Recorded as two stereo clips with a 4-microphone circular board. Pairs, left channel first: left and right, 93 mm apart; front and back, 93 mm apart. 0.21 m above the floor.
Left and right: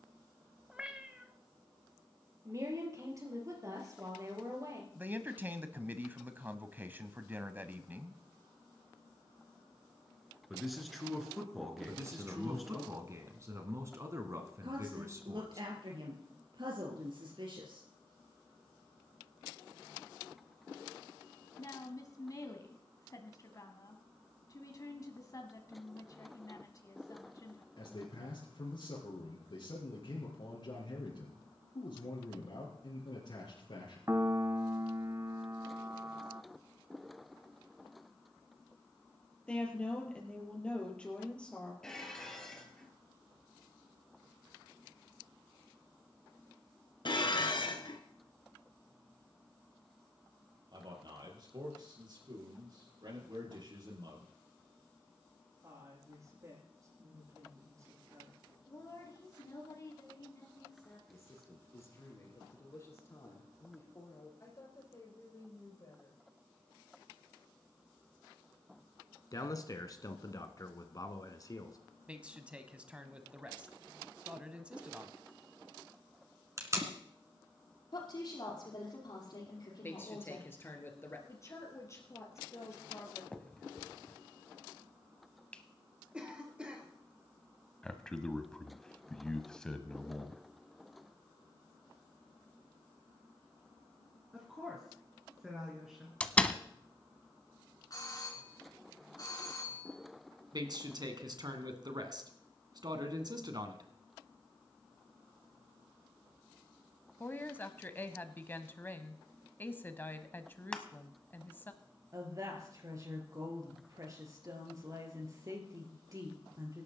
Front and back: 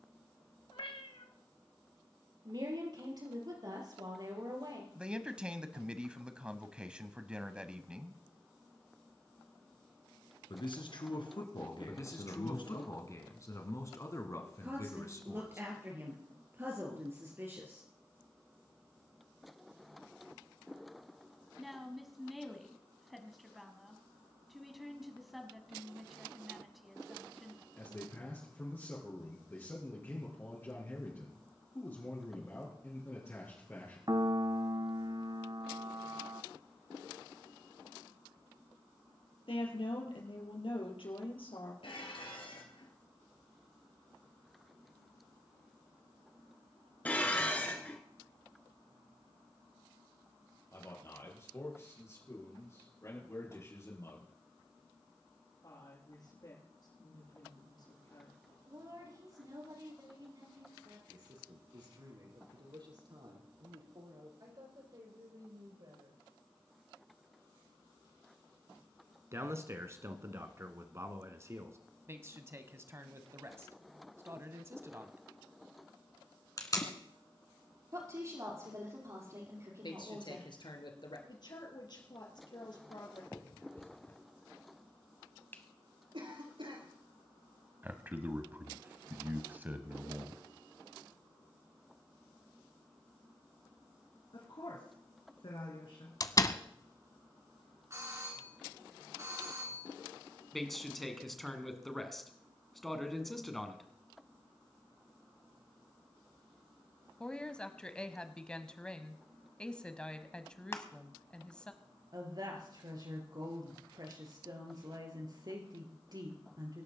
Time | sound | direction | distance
0.7 | a cat meowing | 15° right | 1.2 m
2.5 | a woman speaking | 140° right | 5 m
5.0 | a man speaking | 120° right | 1.0 m
10.5 | a man speaking | straight ahead | 2.5 m
11.9 | a man speaking | 45° right | 2.5 m
14.6 | a woman speaking | 115° right | 3.5 m
21.6 | a woman speaking | 90° left | 1.3 m
27.8 | a man speaking | 65° left | 4.5 m
34.1 | a piano | 145° right | 0.5 m
39.5 | a woman speaking | 10° left | 4 m
41.8 | dishes clattering | 5° left | 2.5 m
47.0 | dishes clattering | 70° left | 1.9 m
50.7 | a man speaking | 60° right | 5 m
55.6 | a woman speaking | 40° right | 8.5 m
58.7 | a woman speaking | 140° left | 5.5 m
61.1 | a man speaking | 145° left | 5.5 m
64.4 | a woman speaking | 140° left | 7 m
69.3 | a man speaking | 125° left | 1.7 m
72.1 | a man speaking | 155° right | 1.1 m
76.6 | tape being pulled | 40° right | 2 m
77.9 | a woman speaking | 130° left | 6 m
79.8 | a man speaking | 25° left | 3 m
81.3 | a woman speaking | 35° left | 4 m
83.3 | a finger snap | 30° left | 1.2 m
86.1 | a cough | 170° right | 4.5 m
87.8 | a man speaking | 155° left | 1.0 m
94.3 | a woman speaking | 5° right | 3.5 m
96.2 | a door slam | 20° left | 0.9 m
97.9 | a doorbell | 125° left | 3 m
100.5 | a man speaking | 90° right | 2 m
107.2 | a woman speaking | 65° left | 1.1 m
110.7 | crushing | 20° left | 1.5 m
112.1 | a woman speaking | 140° right | 4 m